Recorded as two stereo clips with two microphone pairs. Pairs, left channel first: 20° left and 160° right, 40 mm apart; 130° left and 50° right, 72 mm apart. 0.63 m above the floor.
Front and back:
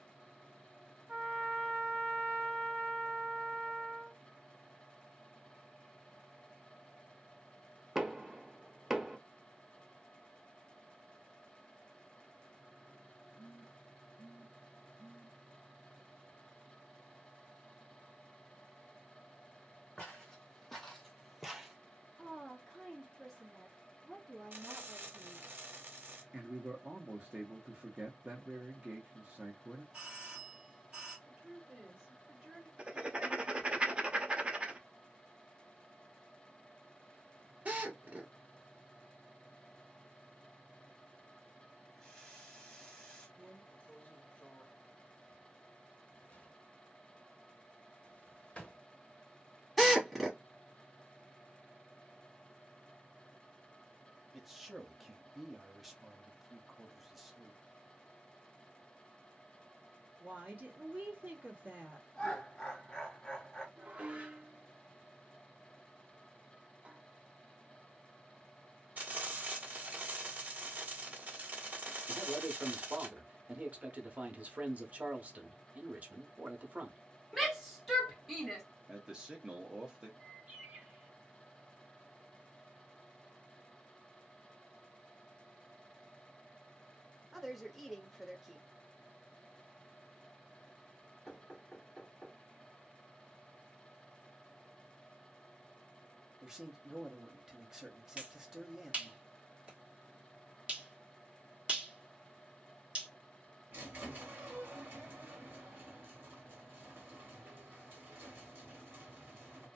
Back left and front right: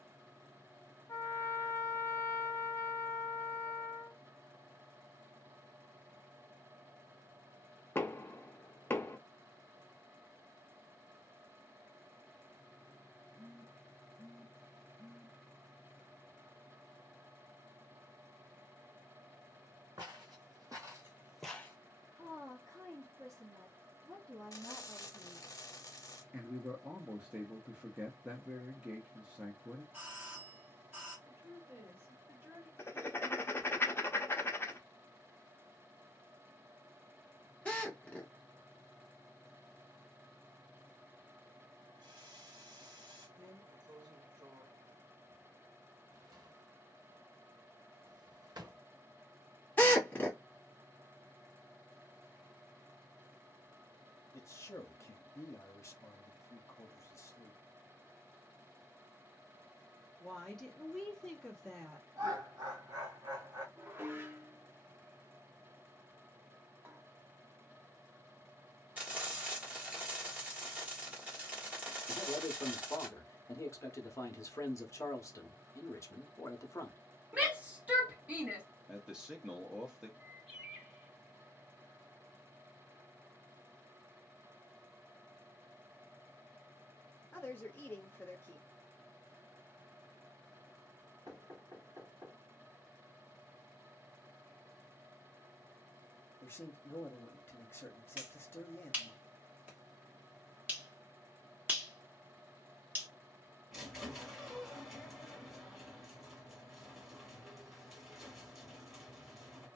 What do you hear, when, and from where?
1.1 s a trumpet: 155° left, 0.7 m
8.0 s knocking: 140° left, 0.5 m
13.4 s a phone buzzing: 135° right, 0.9 m
20.0 s footsteps: 55° right, 1.7 m; by 21.8 s 130° left, 0.7 m
22.2 s a woman speaking: 55° right, 0.8 m
24.5 s frying: 170° left, 0.7 m
26.3 s a man speaking: 115° right, 0.7 m
29.9 s a doorbell: 100° right, 1.3 m
31.3 s a woman speaking: 100° right, 1.4 m
32.8 s writing: 165° left, 0.6 m
37.6 s a drill: 160° right, 1.0 m
42.0 s a running tap: 55° right, 1.6 m
43.4 s a drawer: 40° right, 1.0 m
49.8 s a drill: 110° left, 1.1 m
54.3 s a man speaking: 115° left, 0.7 m
60.2 s a woman speaking: 145° right, 1.5 m
62.2 s laughter: 55° right, 1.9 m
63.8 s dishes clattering: 105° right, 0.6 m
69.0 s frying: 120° right, 1.3 m
72.1 s a man speaking: 165° left, 0.8 m
77.3 s a shout: 80° right, 1.2 m
78.9 s a man speaking: 115° right, 0.7 m
80.2 s a bird: 130° right, 1.4 m
87.3 s a woman speaking: 120° left, 0.6 m
91.3 s knocking: 65° right, 1.7 m
96.4 s a man speaking: 135° left, 0.9 m
98.2 s a finger snap: 110° right, 1.3 m
103.7 s a squeak: 135° right, 1.5 m